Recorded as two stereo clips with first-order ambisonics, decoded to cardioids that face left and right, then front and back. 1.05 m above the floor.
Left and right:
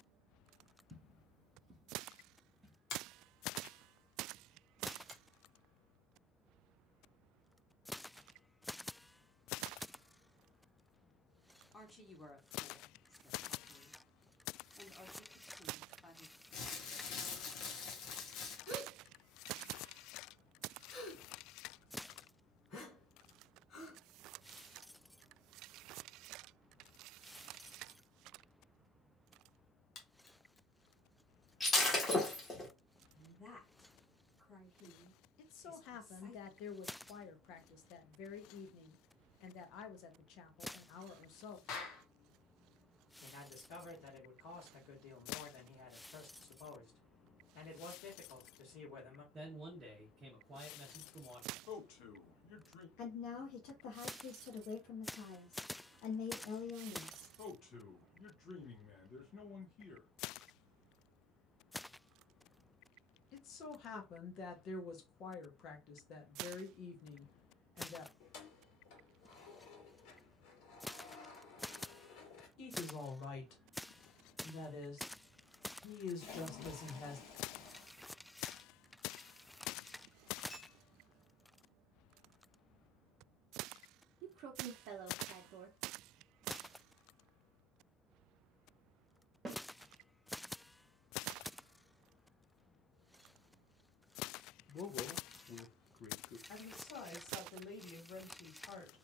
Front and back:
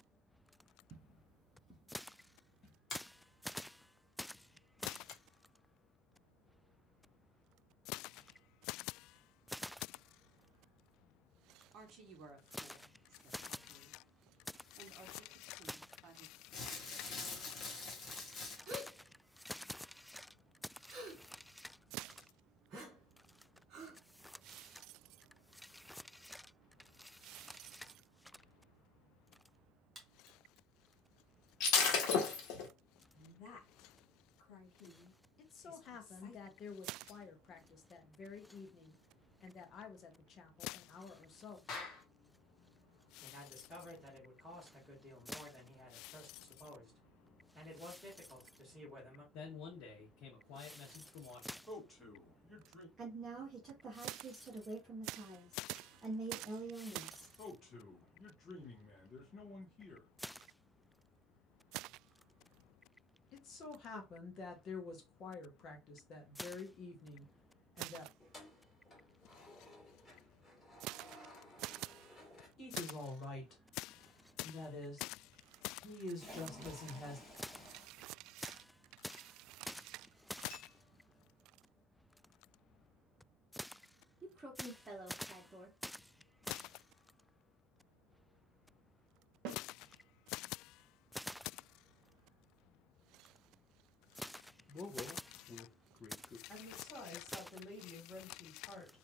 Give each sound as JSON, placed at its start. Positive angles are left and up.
{"t": 0.9, "sound": "footsteps", "azimuth_deg": -155, "distance_m": 1.2}
{"t": 2.9, "sound": "a finger snap", "azimuth_deg": 60, "distance_m": 1.1}
{"t": 5.1, "sound": "a finger snap", "azimuth_deg": -35, "distance_m": 0.9}
{"t": 11.7, "sound": "a woman speaking", "azimuth_deg": 165, "distance_m": 0.8}
{"t": 16.5, "sound": "crumpling", "azimuth_deg": 60, "distance_m": 0.9}
{"t": 18.7, "sound": "a gasp", "azimuth_deg": 145, "distance_m": 1.7}
{"t": 29.9, "sound": "a crack", "azimuth_deg": 110, "distance_m": 0.9}
{"t": 31.6, "sound": "breaking glass", "azimuth_deg": 15, "distance_m": 1.0}
{"t": 33.1, "sound": "a woman speaking", "azimuth_deg": 10, "distance_m": 1.3}
{"t": 35.4, "sound": "a woman speaking", "azimuth_deg": 60, "distance_m": 0.7}
{"t": 41.7, "sound": "a clap", "azimuth_deg": 55, "distance_m": 1.0}
{"t": 43.2, "sound": "a man speaking", "azimuth_deg": 85, "distance_m": 1.4}
{"t": 49.3, "sound": "a man speaking", "azimuth_deg": -25, "distance_m": 0.8}
{"t": 51.7, "sound": "a man speaking", "azimuth_deg": 85, "distance_m": 1.1}
{"t": 53.0, "sound": "a woman speaking", "azimuth_deg": 110, "distance_m": 0.8}
{"t": 57.4, "sound": "a man speaking", "azimuth_deg": 60, "distance_m": 0.8}
{"t": 63.3, "sound": "a woman speaking", "azimuth_deg": 50, "distance_m": 0.7}
{"t": 68.2, "sound": "keys jangling", "azimuth_deg": 85, "distance_m": 1.6}
{"t": 72.6, "sound": "a woman speaking", "azimuth_deg": 60, "distance_m": 1.3}
{"t": 76.2, "sound": "a splash", "azimuth_deg": 90, "distance_m": 1.0}
{"t": 80.5, "sound": "a clink", "azimuth_deg": 145, "distance_m": 1.5}
{"t": 84.2, "sound": "a woman speaking", "azimuth_deg": -110, "distance_m": 0.8}
{"t": 89.5, "sound": "a snare drum", "azimuth_deg": -165, "distance_m": 0.6}
{"t": 94.7, "sound": "a man speaking", "azimuth_deg": 70, "distance_m": 0.6}
{"t": 96.5, "sound": "a woman speaking", "azimuth_deg": 65, "distance_m": 1.5}